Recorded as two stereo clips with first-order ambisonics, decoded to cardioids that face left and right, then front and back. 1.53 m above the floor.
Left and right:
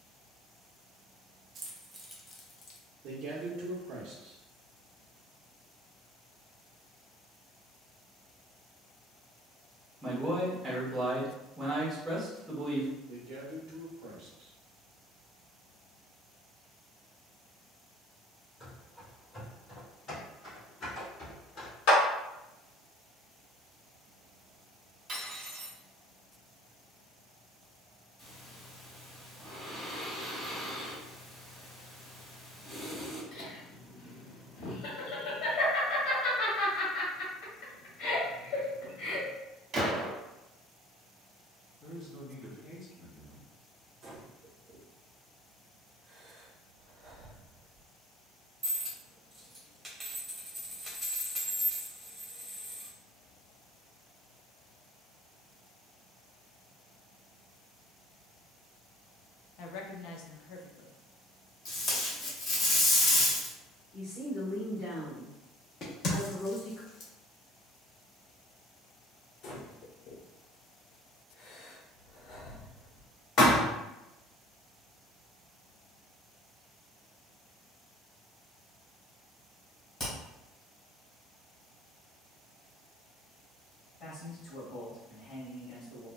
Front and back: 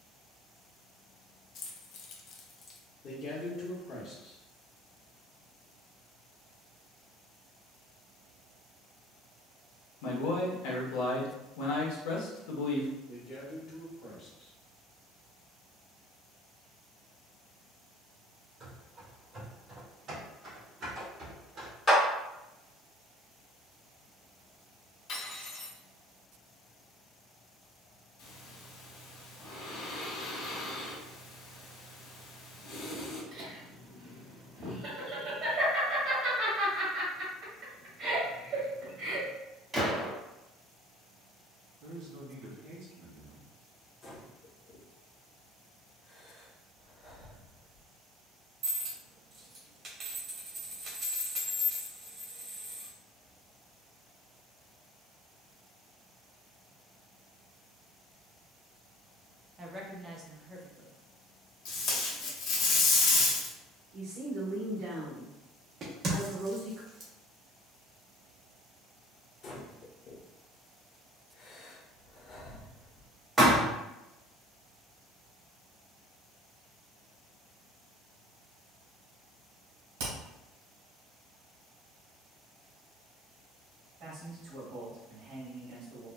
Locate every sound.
1.6 s keys jangling: 30° right, 0.6 m; by 2.8 s 60° left, 0.6 m
3.0 s a man speaking: 50° right, 0.9 m
10.0 s a man speaking: 5° right, 1.0 m
13.1 s a man speaking: 50° right, 1.0 m
18.6 s running footsteps: 150° left, 1.6 m; by 21.8 s 135° left, 2.5 m
21.9 s a clap: 75° left, 1.1 m
25.1 s cutlery clinking: 35° right, 1.6 m
28.2 s breathing: 15° left, 1.4 m
33.3 s laughter: 125° left, 2.0 m
39.7 s a gunshot: 115° right, 1.2 m
41.8 s a man speaking: 160° left, 2.0 m
44.0 s breathing: 70° right, 1.0 m
48.6 s a dropped coin: 175° right, 1.4 m
59.6 s a woman speaking: 110° left, 0.6 m
61.6 s tape being pulled: 35° left, 0.9 m
63.9 s a woman speaking: 150° left, 1.0 m
65.8 s a crack: 130° left, 0.8 m
69.4 s breathing: 55° left, 0.9 m
73.4 s a thud: 100° left, 1.6 m
80.0 s hammering: 160° left, 1.5 m
84.0 s a man speaking: 140° left, 1.9 m